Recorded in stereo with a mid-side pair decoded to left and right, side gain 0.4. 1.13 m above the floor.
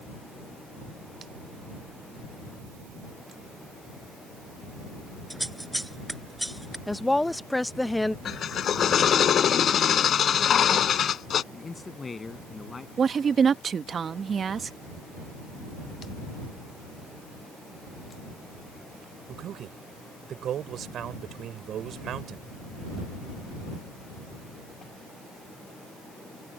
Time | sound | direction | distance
5.3 | scissors | 10° right | ?
6.9 | a woman speaking | 10° left | ?
8.2 | a drill | 60° left | ?
11.5 | a man speaking | 35° left | ?
13.0 | a woman speaking | 50° right | ?
19.3 | a man speaking | 70° right | ?